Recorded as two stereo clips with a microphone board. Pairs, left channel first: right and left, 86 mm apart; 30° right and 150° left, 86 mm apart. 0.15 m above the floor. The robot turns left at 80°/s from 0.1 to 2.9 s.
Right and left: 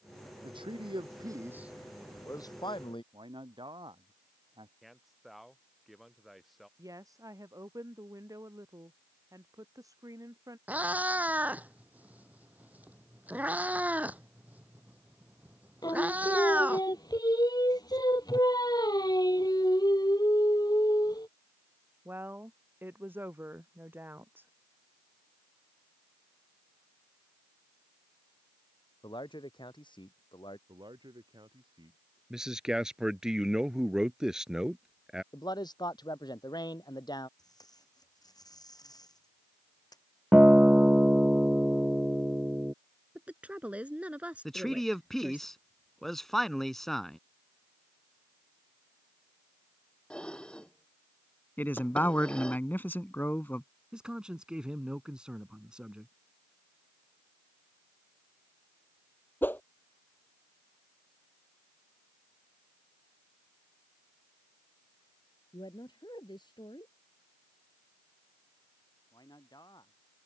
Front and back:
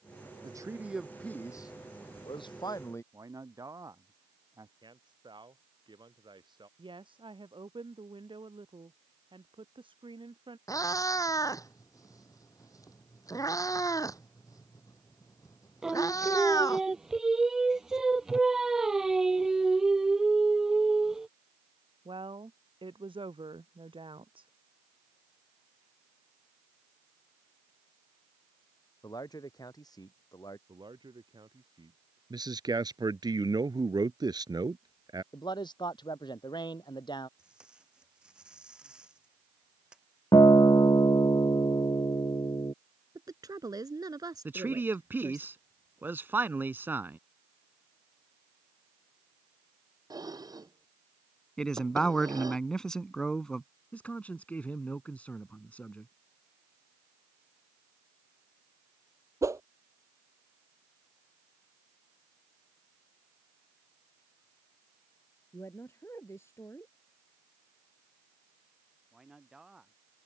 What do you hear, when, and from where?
0.4 s a man speaking: 110° left; by 3.0 s 85° right
3.1 s a man speaking: 105° left
4.8 s a man speaking: straight behind
6.8 s a woman speaking: 135° left
10.7 s a cat meowing: 20° left
15.8 s singing: 125° right
22.1 s a woman speaking: 155° left
29.0 s a man speaking: 70° right
30.7 s a man speaking: 120° left
32.3 s a man speaking: 170° left
35.3 s a man speaking: 55° right
37.4 s tape being pulled: 130° right
40.3 s a guitar: 10° left
43.1 s a woman speaking: 160° left
44.5 s a man speaking: 175° right
50.1 s dishes clattering: 170° right
51.6 s a man speaking: 100° right
53.9 s a man speaking: 20° left
59.4 s a whoosh: 155° right
65.5 s a woman speaking: 85° right
69.1 s a man speaking: 125° right